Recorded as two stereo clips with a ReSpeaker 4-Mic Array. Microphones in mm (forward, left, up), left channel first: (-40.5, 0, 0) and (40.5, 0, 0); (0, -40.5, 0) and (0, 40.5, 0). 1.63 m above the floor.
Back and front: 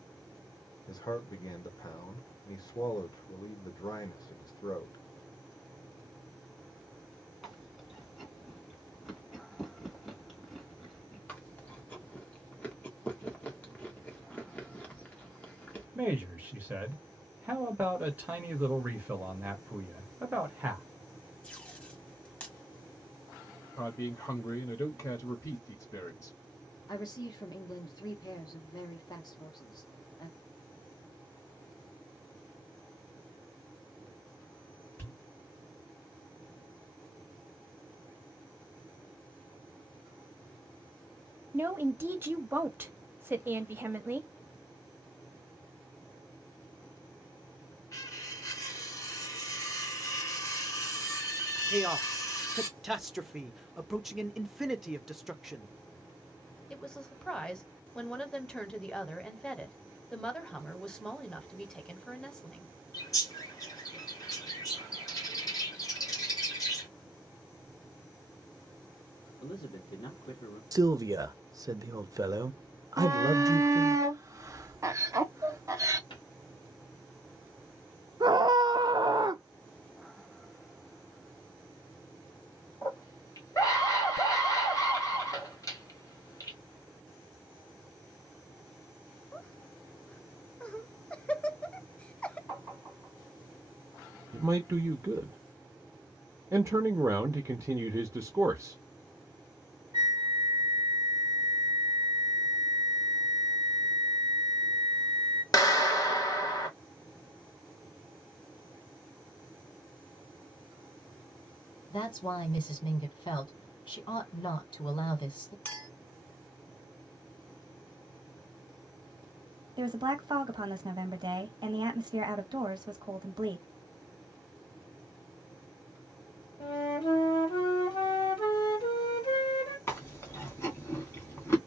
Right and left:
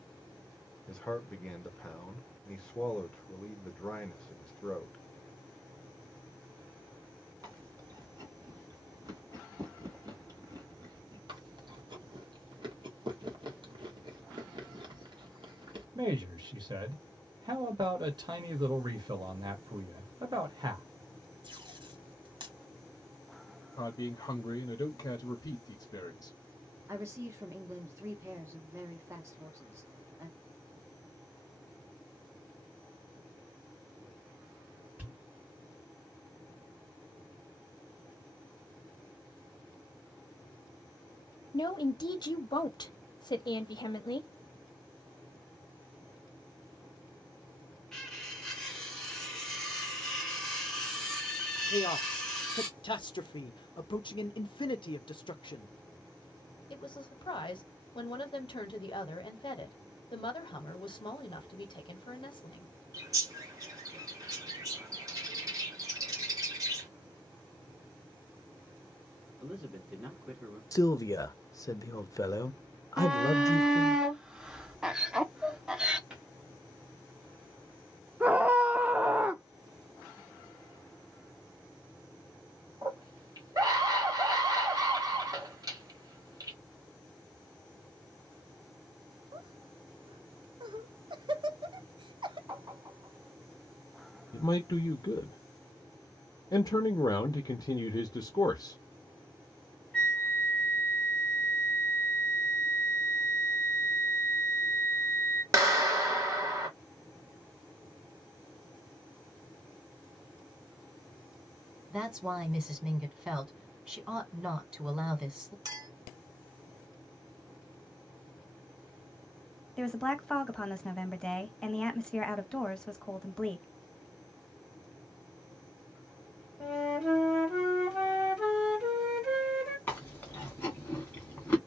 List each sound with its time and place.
0.9 s a man speaking: 165° right, 0.8 m
7.4 s chewing: 90° left, 1.7 m
11.3 s chewing: 105° left, 1.1 m
15.9 s a man speaking: 65° left, 1.0 m
21.4 s tape being pulled: 110° left, 1.8 m
23.8 s a man speaking: 130° right, 0.7 m
26.9 s a woman speaking: 145° left, 1.2 m
35.0 s a pop: 140° left, 1.6 m
41.5 s a woman speaking: 65° right, 0.7 m
47.9 s cutlery clinking: 170° right, 1.1 m
51.7 s a man speaking: 85° right, 0.6 m
56.7 s a woman speaking: 100° right, 0.9 m
62.9 s a bird: 135° left, 1.4 m
69.4 s a man speaking: 175° left, 1.4 m
70.7 s a man speaking: 45° right, 0.5 m
73.0 s a shout: 15° left, 0.6 m
76.1 s a cupboard door: 170° left, 1.3 m
78.2 s a scream: 20° left, 0.6 m
82.8 s a scream: 130° left, 1.4 m
89.3 s laughter: 105° left, 0.6 m
92.5 s tapping: 110° left, 2 m
94.3 s a man speaking: 55° right, 0.5 m
99.9 s a flute: 10° right, 0.9 m
105.5 s a clap: 135° left, 1.4 m
111.9 s a woman speaking: 170° left, 1.6 m
115.7 s a clink: 115° left, 1.6 m
119.8 s a woman speaking: 10° right, 0.8 m
126.6 s a flute: 170° left, 1.2 m
129.9 s chewing: 145° right, 1.3 m